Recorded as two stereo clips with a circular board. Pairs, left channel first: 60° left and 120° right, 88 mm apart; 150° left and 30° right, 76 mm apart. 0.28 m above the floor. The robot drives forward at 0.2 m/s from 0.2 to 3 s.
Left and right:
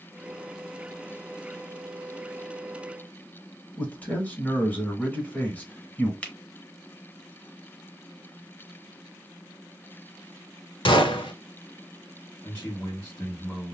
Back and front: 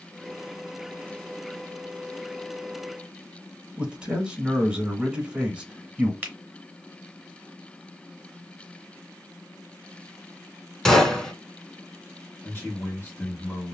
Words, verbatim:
With tense nerves and a rigid face, he and she winced and moaned.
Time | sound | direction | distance
3.8 | a man speaking | 25° left | 0.9 m
6.2 | a finger snap | 5° left | 0.7 m
10.8 | a gunshot | 70° left | 0.6 m
12.4 | a man speaking | 115° left | 1.7 m